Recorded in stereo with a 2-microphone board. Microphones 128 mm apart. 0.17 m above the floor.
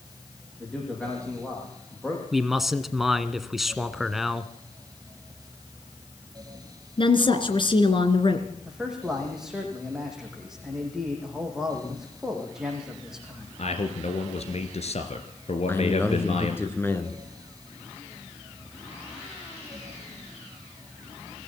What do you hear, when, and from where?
0.6 s a man speaking: 10° left (ahead or behind), 8 m
2.3 s a man speaking: centre (ahead or behind), 1.4 m
7.0 s a woman speaking: 40° left (ahead or behind), 2.5 m
8.7 s a man speaking: 5° right (ahead or behind), 6.5 m
13.6 s a man speaking: 60° left (ahead or behind), 2.5 m
15.7 s a man speaking: 20° left (ahead or behind), 2.5 m